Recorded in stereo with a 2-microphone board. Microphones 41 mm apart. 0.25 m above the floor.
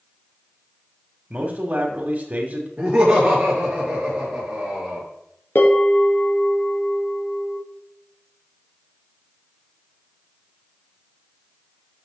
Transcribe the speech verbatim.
Most elaborately staged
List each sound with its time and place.
1.3 s a man speaking: 35° right (ahead or behind), 1.5 m
2.8 s laughter: 20° right (ahead or behind), 4.5 m
5.5 s a bell: 60° left (ahead or behind), 2.5 m